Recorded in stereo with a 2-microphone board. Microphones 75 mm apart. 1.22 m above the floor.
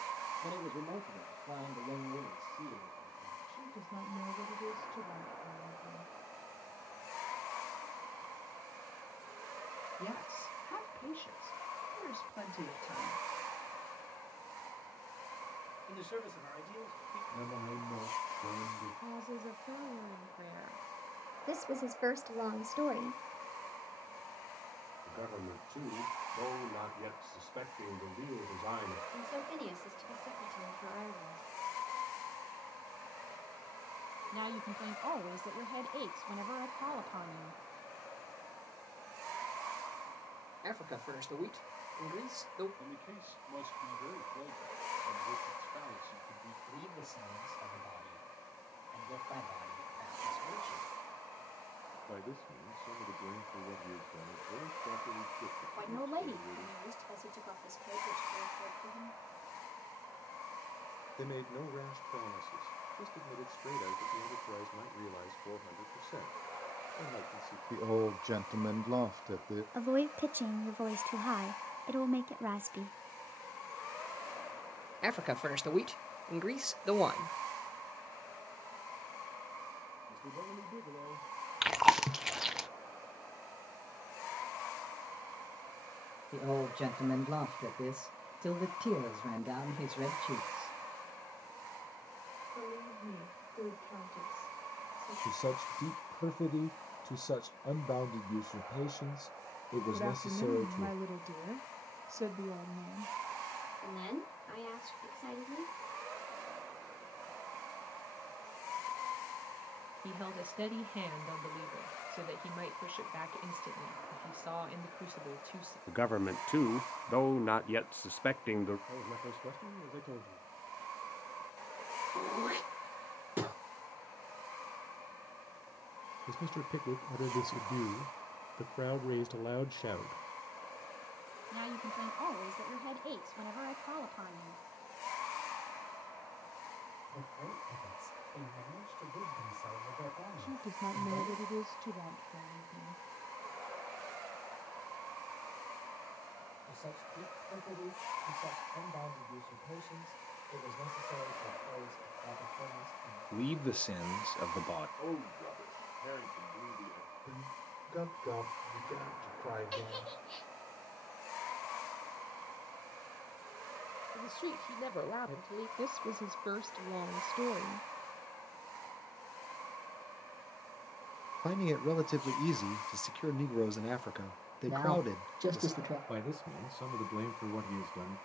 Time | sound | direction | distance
0.4 | a man speaking | 70° right (ahead or behind) | 1.4 m
3.5 | a woman speaking | 5° left (ahead or behind) | 4 m
10.0 | a woman speaking | 25° left (ahead or behind) | 2.5 m
15.9 | a man speaking | 15° left (ahead or behind) | 4 m
17.3 | a man speaking | 55° left (ahead or behind) | 2.5 m
19.0 | a woman speaking | 65° right (ahead or behind) | 1.1 m
21.5 | a woman speaking | 40° right (ahead or behind) | 1.3 m
25.1 | a man speaking | 85° right | 2 m
29.1 | a woman speaking | 5° right (ahead or behind) | 4 m
34.3 | a woman speaking | 65° right (ahead or behind) | 0.8 m
40.6 | a man speaking | 55° right (ahead or behind) | 1.6 m
42.8 | a man speaking | 30° right (ahead or behind) | 2 m
46.7 | a man speaking | 5° left (ahead or behind) | 4.5 m
52.1 | a man speaking | 20° left (ahead or behind) | 1.1 m
55.8 | a woman speaking | 35° right (ahead or behind) | 2.5 m
61.2 | a man speaking | 55° left (ahead or behind) | 0.9 m
67.7 | a man speaking | 50° right (ahead or behind) | 0.7 m
69.7 | a woman speaking | 25° right (ahead or behind) | 0.5 m
75.0 | a man speaking | 5° right (ahead or behind) | 0.7 m
80.1 | a man speaking | 70° right (ahead or behind) | 1.8 m
81.6 | chewing | 5° right (ahead or behind) | 0.7 m
86.3 | a man speaking | 15° right (ahead or behind) | 1.2 m
92.5 | a woman speaking | 30° left (ahead or behind) | 3.5 m
95.2 | a man speaking | 65° left (ahead or behind) | 0.6 m
99.9 | a woman speaking | 45° right (ahead or behind) | 1.2 m
103.8 | a woman speaking | 5° left (ahead or behind) | 3.5 m
110.0 | a woman speaking | 20° right (ahead or behind) | 1.4 m
115.9 | a man speaking | 25° left (ahead or behind) | 0.5 m
118.9 | a man speaking | 55° right (ahead or behind) | 0.8 m
122.2 | throat clearing | 25° right (ahead or behind) | 2 m
126.3 | a man speaking | 70° left (ahead or behind) | 0.6 m
131.5 | a woman speaking | 60° right (ahead or behind) | 1.5 m
137.1 | a man speaking | 5° left (ahead or behind) | 5 m
140.4 | a woman speaking | 60° right (ahead or behind) | 1.3 m
146.7 | a man speaking | 20° left (ahead or behind) | 4 m
153.3 | a man speaking | 15° left (ahead or behind) | 0.9 m
155.0 | a man speaking | 55° left (ahead or behind) | 3 m
157.2 | a man speaking | 15° right (ahead or behind) | 3.5 m
159.7 | a giggle | 10° left (ahead or behind) | 5 m
164.2 | a woman speaking | 75° left (ahead or behind) | 0.6 m
165.8 | a woman speaking | 80° right | 0.5 m
171.4 | a man speaking | 5° left (ahead or behind) | 0.9 m
174.7 | a man speaking | 55° right (ahead or behind) | 1.3 m
176.1 | a man speaking | 15° right (ahead or behind) | 1.1 m